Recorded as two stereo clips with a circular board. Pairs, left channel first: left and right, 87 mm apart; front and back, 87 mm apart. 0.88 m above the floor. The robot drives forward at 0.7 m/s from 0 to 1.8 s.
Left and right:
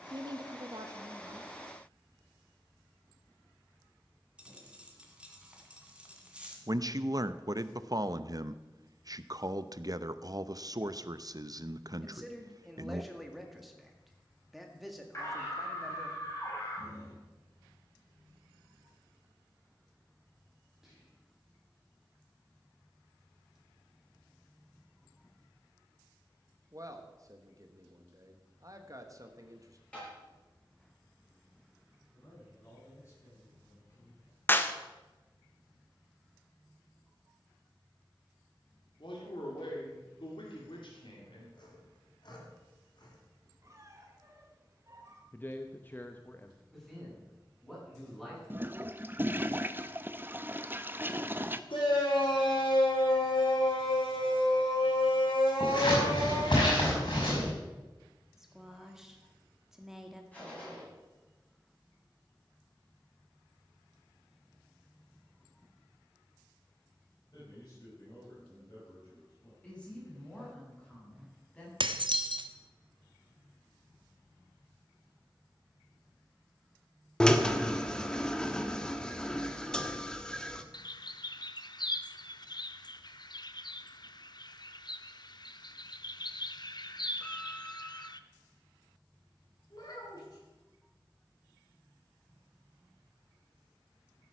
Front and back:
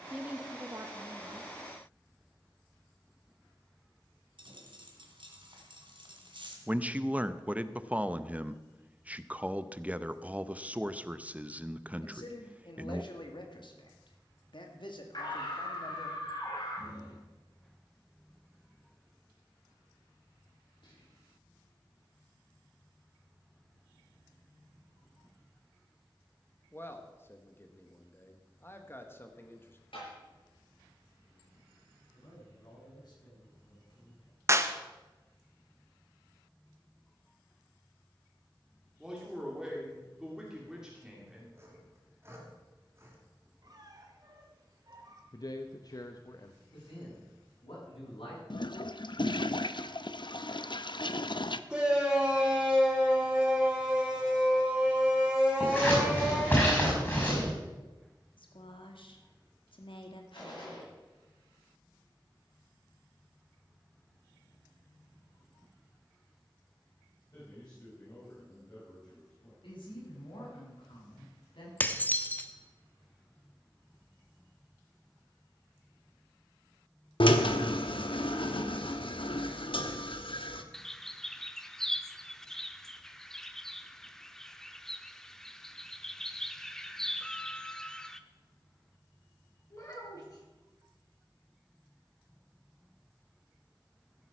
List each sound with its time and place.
0.1 s a woman speaking: 105° right, 1.2 m; by 1.5 s 140° right, 1.7 m
4.4 s a dropped coin: 170° right, 2 m
6.7 s a man speaking: 110° right, 0.6 m
12.0 s a man speaking: straight ahead, 1.9 m
15.1 s a scream: 35° left, 5 m
20.8 s whispering: 5° right, 2.5 m
26.7 s a man speaking: 55° right, 1.4 m
29.9 s tapping: 15° left, 7.5 m
32.1 s a man speaking: 35° left, 6.5 m
34.5 s a clap: 145° left, 0.8 m
39.0 s a man speaking: 100° left, 2 m
41.5 s sawing: 120° left, 3.5 m
43.6 s a squeak: 140° right, 2.0 m
45.3 s a man speaking: 25° left, 0.7 m
46.7 s a man speaking: 5° left, 7.5 m
48.5 s a toilet flushing: 25° right, 0.5 m
51.7 s a shout: 95° left, 3 m
55.6 s scissors: 65° left, 6 m
58.4 s a woman speaking: 5° right, 1.5 m
60.3 s a gunshot: 15° left, 7.5 m
67.3 s a man speaking: 40° left, 5.5 m
69.6 s a woman speaking: 15° left, 6.5 m
71.8 s dishes clattering: 70° right, 0.9 m
77.2 s a drill: 10° left, 1.0 m
80.7 s a bird: 85° left, 0.6 m
87.2 s a violin: 55° left, 0.6 m
89.7 s a child speaking: 45° left, 6 m